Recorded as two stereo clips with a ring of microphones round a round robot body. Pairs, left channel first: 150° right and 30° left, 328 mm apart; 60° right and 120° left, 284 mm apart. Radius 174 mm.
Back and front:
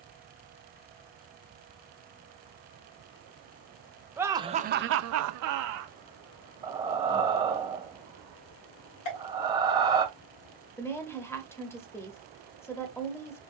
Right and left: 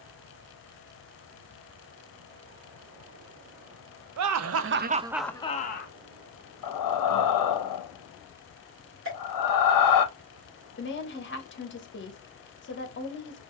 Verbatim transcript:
The man had half turned his face so that only his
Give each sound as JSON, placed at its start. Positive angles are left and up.
{"t": 4.2, "sound": "laughter", "azimuth_deg": 115, "distance_m": 0.7}
{"t": 6.6, "sound": "breathing", "azimuth_deg": -50, "distance_m": 0.7}
{"t": 9.1, "sound": "a pop", "azimuth_deg": 175, "distance_m": 1.7}
{"t": 10.8, "sound": "a woman speaking", "azimuth_deg": -70, "distance_m": 1.0}